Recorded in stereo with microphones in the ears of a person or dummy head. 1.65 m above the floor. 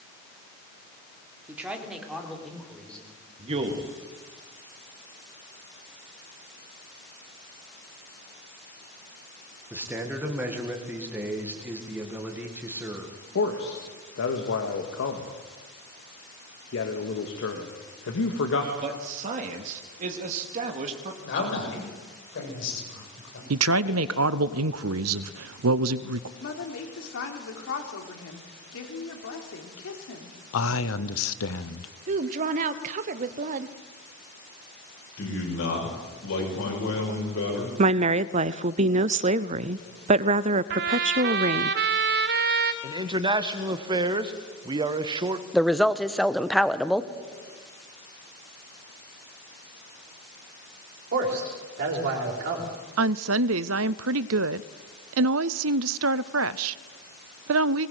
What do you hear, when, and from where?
1.5 s a man speaking: 10° right (ahead or behind), 3 m; by 3.1 s 10° left (ahead or behind), 5.5 m
3.4 s a man speaking: 40° right (ahead or behind), 2.5 m
9.7 s a man speaking: 10° right (ahead or behind), 1.9 m
13.3 s a man speaking: 80° left, 2 m
18.7 s a man speaking: 40° right (ahead or behind), 2 m
21.2 s a man speaking: 70° left (ahead or behind), 8 m
23.5 s a man speaking: 80° right, 0.6 m
26.4 s a woman speaking: 80° left, 3.5 m
30.5 s a man speaking: 85° left, 0.9 m
32.1 s a woman speaking: 45° right (ahead or behind), 1.0 m
35.2 s a man speaking: 90° left, 7.5 m
37.8 s a woman speaking: 45° right (ahead or behind), 0.5 m
40.7 s a trumpet: 50° right (ahead or behind), 0.6 m
42.8 s a man speaking: 25° right (ahead or behind), 1.2 m
45.5 s a woman speaking: centre (ahead or behind), 0.8 m
51.1 s a man speaking: 60° right (ahead or behind), 4.5 m
53.0 s a woman speaking: 80° right, 0.5 m